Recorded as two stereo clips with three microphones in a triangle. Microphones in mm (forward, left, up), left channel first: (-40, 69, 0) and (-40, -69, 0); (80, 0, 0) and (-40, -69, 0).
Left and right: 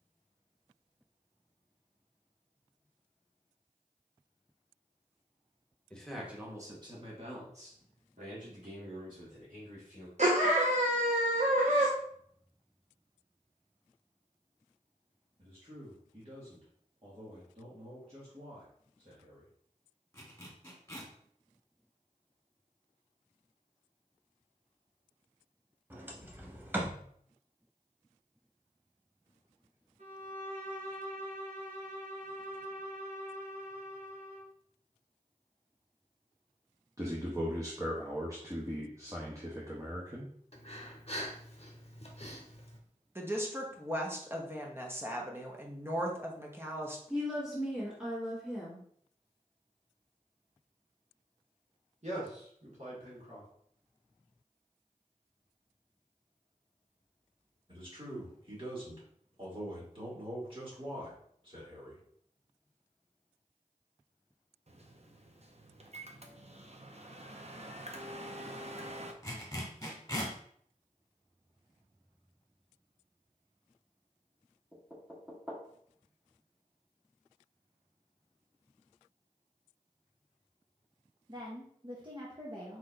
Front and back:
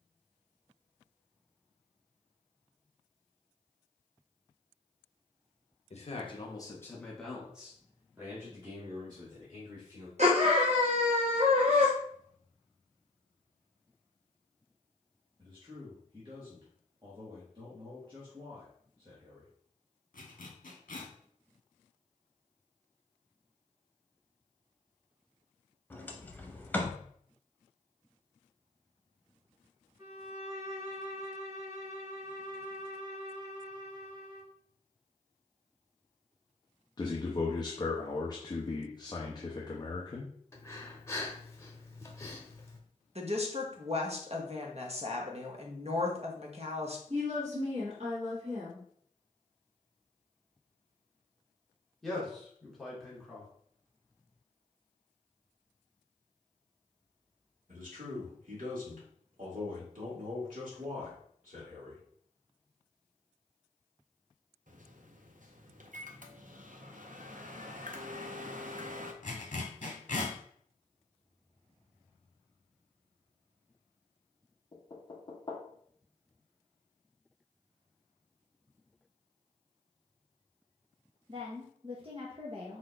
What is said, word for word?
In fact, it almost upset my balance. I entered the gaming rooms with an angry feeling. It is true, he doesn't. Although I don't know just why, said Harry. Does he devote his spare hours to the Scientific American? The district west of Van Ness Avenue and north of McAllister. He loves me and I love him. Yes, replied Pencroft. It is true, he doesn't, although I don't know just why, said Harry. Then, lifting up her veil,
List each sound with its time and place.
5.9 s a man speaking: 10° left, 1.1 m; by 10.1 s 90° right, 3.5 m
10.2 s a scream: 120° right, 0.7 m
15.4 s a man speaking: 110° right, 1.4 m
20.1 s a zipper: 20° left, 1.2 m
25.9 s a sliding door: 30° right, 0.7 m
30.0 s a violin: 90° right, 2.5 m
37.0 s a man speaking: 30° right, 0.7 m
40.5 s breathing: 90° left, 0.7 m
43.1 s a woman speaking: 160° right, 0.9 m
47.1 s a woman speaking: 175° right, 1.6 m
52.0 s a man speaking: 60° right, 1.8 m
57.7 s a man speaking: 140° right, 2 m
64.7 s a microwave: 130° right, 0.6 m
69.2 s a zipper: 25° left, 1.1 m
74.7 s knocking: 10° right, 0.8 m
81.3 s a woman speaking: 130° right, 0.8 m